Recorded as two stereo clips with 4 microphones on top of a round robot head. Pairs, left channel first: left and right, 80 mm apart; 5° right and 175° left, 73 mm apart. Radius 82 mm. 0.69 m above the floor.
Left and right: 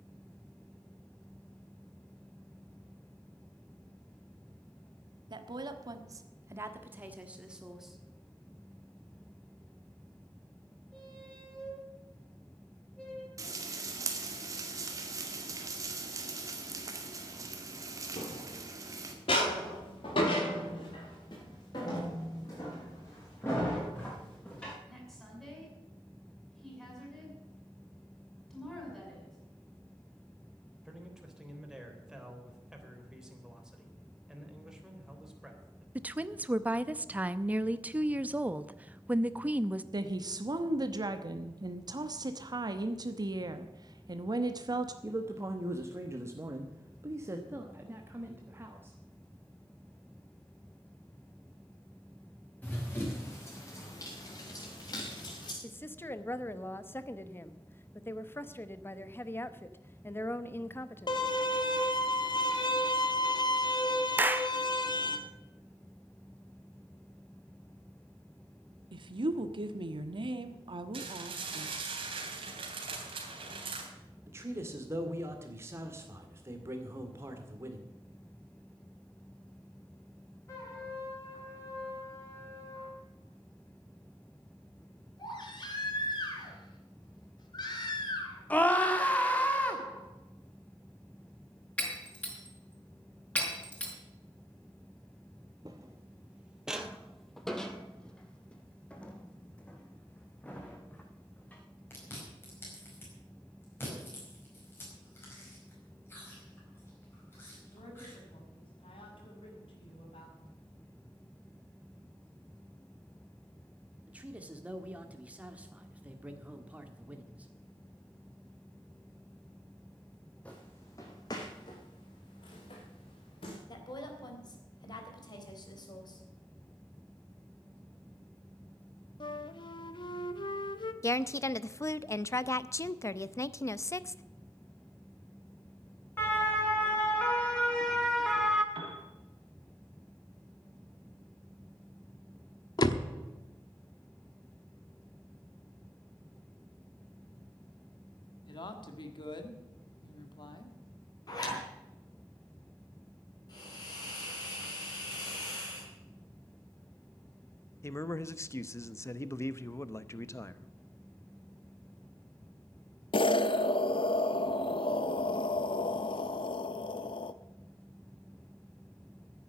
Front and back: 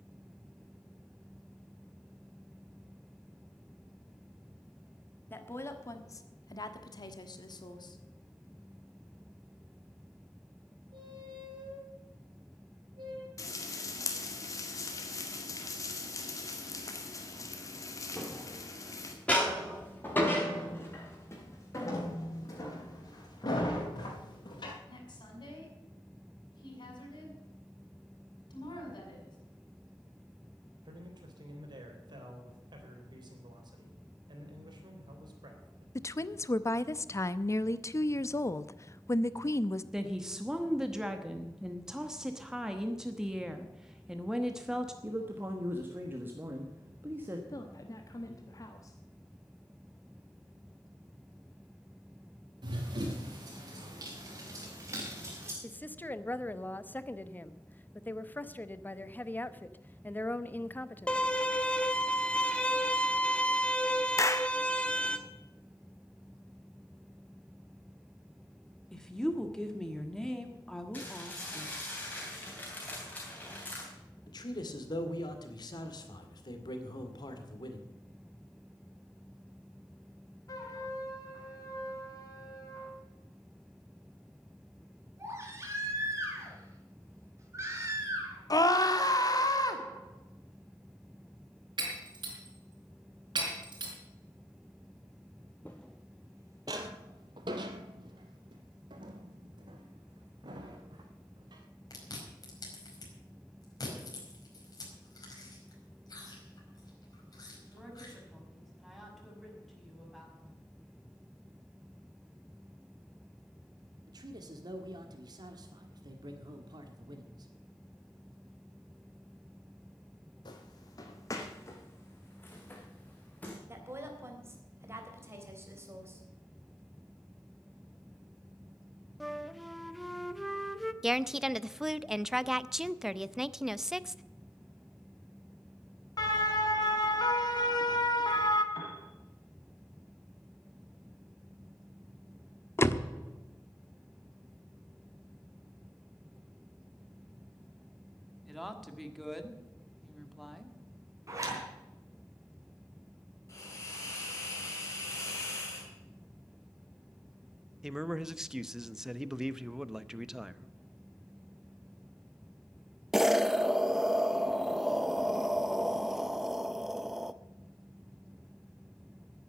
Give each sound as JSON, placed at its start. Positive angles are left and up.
{"t": 5.3, "sound": "a woman speaking", "azimuth_deg": -65, "distance_m": 1.5}
{"t": 10.9, "sound": "a squeak", "azimuth_deg": 170, "distance_m": 5.0}
{"t": 13.4, "sound": "frying", "azimuth_deg": -45, "distance_m": 2.0}
{"t": 18.1, "sound": "footsteps", "azimuth_deg": 75, "distance_m": 7.0}
{"t": 24.9, "sound": "a woman speaking", "azimuth_deg": 5, "distance_m": 6.0}
{"t": 30.9, "sound": "a man speaking", "azimuth_deg": -170, "distance_m": 3.5}
{"t": 36.0, "sound": "a woman speaking", "azimuth_deg": -25, "distance_m": 0.7}
{"t": 39.9, "sound": "a woman speaking", "azimuth_deg": -105, "distance_m": 1.0}
{"t": 45.0, "sound": "a man speaking", "azimuth_deg": -135, "distance_m": 1.4}
{"t": 47.5, "sound": "a woman speaking", "azimuth_deg": -30, "distance_m": 1.3}
{"t": 52.6, "sound": "running footsteps", "azimuth_deg": 160, "distance_m": 4.5}
{"t": 55.6, "sound": "a woman speaking", "azimuth_deg": 45, "distance_m": 0.9}
{"t": 61.1, "sound": "a violin", "azimuth_deg": 70, "distance_m": 1.4}
{"t": 64.2, "sound": "a clap", "azimuth_deg": -30, "distance_m": 0.7}
{"t": 68.9, "sound": "a woman speaking", "azimuth_deg": -90, "distance_m": 1.2}
{"t": 70.9, "sound": "dishes clattering", "azimuth_deg": -75, "distance_m": 3.0}
{"t": 74.3, "sound": "a man speaking", "azimuth_deg": -30, "distance_m": 2.0}
{"t": 80.5, "sound": "a trumpet", "azimuth_deg": 30, "distance_m": 4.0}
{"t": 85.2, "sound": "a baby crying", "azimuth_deg": 125, "distance_m": 5.0}
{"t": 88.5, "sound": "a scream", "azimuth_deg": 20, "distance_m": 2.0}
{"t": 91.8, "sound": "breaking glass", "azimuth_deg": 165, "distance_m": 5.5}
{"t": 95.7, "sound": "footsteps", "azimuth_deg": -70, "distance_m": 0.7}
{"t": 101.9, "sound": "chewing", "azimuth_deg": 25, "distance_m": 5.0}
{"t": 107.7, "sound": "a woman speaking", "azimuth_deg": 85, "distance_m": 6.0}
{"t": 114.1, "sound": "a man speaking", "azimuth_deg": -165, "distance_m": 1.6}
{"t": 120.5, "sound": "footsteps", "azimuth_deg": 10, "distance_m": 1.6}
{"t": 123.7, "sound": "a woman speaking", "azimuth_deg": 120, "distance_m": 3.5}
{"t": 129.2, "sound": "a flute", "azimuth_deg": 85, "distance_m": 0.8}
{"t": 131.0, "sound": "a woman speaking", "azimuth_deg": 95, "distance_m": 0.6}
{"t": 136.2, "sound": "a siren", "azimuth_deg": 20, "distance_m": 2.5}
{"t": 138.8, "sound": "a piano", "azimuth_deg": -55, "distance_m": 1.6}
{"t": 142.8, "sound": "a door slam", "azimuth_deg": 50, "distance_m": 1.1}
{"t": 148.4, "sound": "a woman speaking", "azimuth_deg": 85, "distance_m": 2.0}
{"t": 151.3, "sound": "a zipper", "azimuth_deg": 130, "distance_m": 4.0}
{"t": 153.5, "sound": "a hiss", "azimuth_deg": 45, "distance_m": 5.0}
{"t": 157.8, "sound": "a man speaking", "azimuth_deg": 100, "distance_m": 0.7}
{"t": 163.1, "sound": "an explosion", "azimuth_deg": 90, "distance_m": 0.7}